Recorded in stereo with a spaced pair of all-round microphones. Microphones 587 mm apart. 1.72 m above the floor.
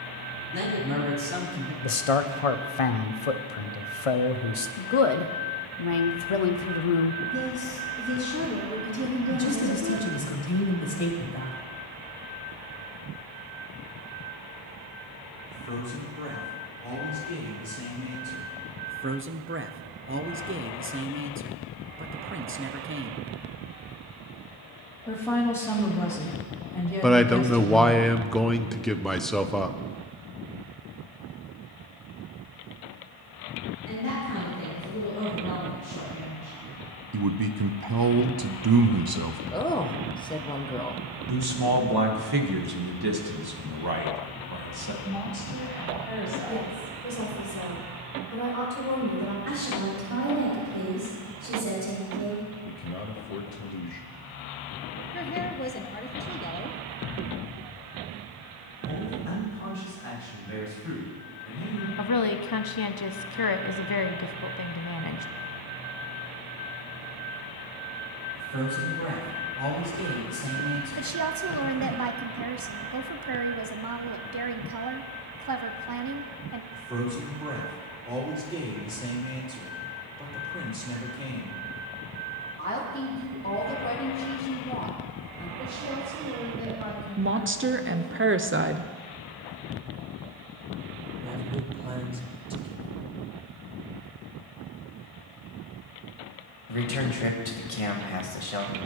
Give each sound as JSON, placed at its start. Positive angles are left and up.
{"t": 0.5, "sound": "a man speaking", "side_deg": -20, "distance_m": 4.5}
{"t": 1.8, "sound": "a man speaking", "side_deg": 65, "distance_m": 0.8}
{"t": 4.8, "sound": "a woman speaking", "side_deg": 60, "distance_m": 0.6}
{"t": 7.3, "sound": "a woman speaking", "side_deg": -25, "distance_m": 4.0}
{"t": 9.3, "sound": "a woman speaking", "side_deg": 70, "distance_m": 3.0}
{"t": 15.5, "sound": "a man speaking", "side_deg": -50, "distance_m": 4.0}
{"t": 18.9, "sound": "a man speaking", "side_deg": -20, "distance_m": 0.7}
{"t": 25.1, "sound": "a woman speaking", "side_deg": 5, "distance_m": 3.0}
{"t": 27.0, "sound": "a man speaking", "side_deg": 0, "distance_m": 0.6}
{"t": 33.9, "sound": "a woman speaking", "side_deg": -45, "distance_m": 6.0}
{"t": 37.1, "sound": "a man speaking", "side_deg": -40, "distance_m": 0.6}
{"t": 39.5, "sound": "a woman speaking", "side_deg": 10, "distance_m": 0.8}
{"t": 41.3, "sound": "a man speaking", "side_deg": -40, "distance_m": 1.6}
{"t": 45.0, "sound": "a woman speaking", "side_deg": -70, "distance_m": 5.0}
{"t": 46.5, "sound": "a woman speaking", "side_deg": -85, "distance_m": 6.0}
{"t": 49.5, "sound": "a woman speaking", "side_deg": -65, "distance_m": 5.0}
{"t": 52.6, "sound": "a man speaking", "side_deg": 75, "distance_m": 0.9}
{"t": 55.1, "sound": "a woman speaking", "side_deg": 15, "distance_m": 1.0}
{"t": 58.9, "sound": "a man speaking", "side_deg": -65, "distance_m": 7.0}
{"t": 62.0, "sound": "a woman speaking", "side_deg": 40, "distance_m": 0.7}
{"t": 68.4, "sound": "a man speaking", "side_deg": -60, "distance_m": 6.5}
{"t": 71.0, "sound": "a woman speaking", "side_deg": -40, "distance_m": 0.6}
{"t": 76.7, "sound": "a man speaking", "side_deg": -10, "distance_m": 3.5}
{"t": 82.6, "sound": "a woman speaking", "side_deg": 15, "distance_m": 3.5}
{"t": 85.6, "sound": "a woman speaking", "side_deg": -70, "distance_m": 6.5}
{"t": 87.2, "sound": "a woman speaking", "side_deg": -20, "distance_m": 0.6}
{"t": 91.2, "sound": "a man speaking", "side_deg": -10, "distance_m": 1.7}
{"t": 96.7, "sound": "a man speaking", "side_deg": 65, "distance_m": 1.5}